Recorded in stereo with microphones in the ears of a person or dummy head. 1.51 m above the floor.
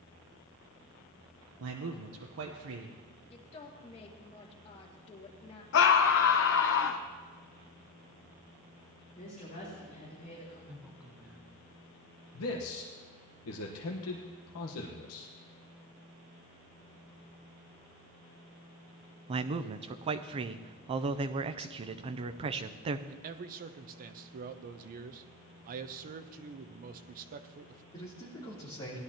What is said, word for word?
My movements were quite free. You don't make much odds do it, not Ah! Mister Ruskin had to pay the I won't do that. This is attempted positiveness. My movements were quite free, although they were executed under a pressure. There. In every circumstance throughout those years, I have served you with the most respectful. It is difficult to say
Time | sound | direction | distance
1.6 | a man speaking | 75° right (ahead or behind) | 0.9 m
3.3 | a woman speaking | 30° left (ahead or behind) | 2 m
5.7 | a scream | 65° left (ahead or behind) | 1.0 m
9.2 | a woman speaking | 40° left (ahead or behind) | 4 m
10.7 | a woman speaking | 10° right (ahead or behind) | 1.2 m
12.3 | a man speaking | 85° left | 1.2 m
19.3 | a man speaking | 30° right (ahead or behind) | 0.5 m
23.1 | a man speaking | 50° right (ahead or behind) | 0.8 m
27.9 | a man speaking | 25° left (ahead or behind) | 3.5 m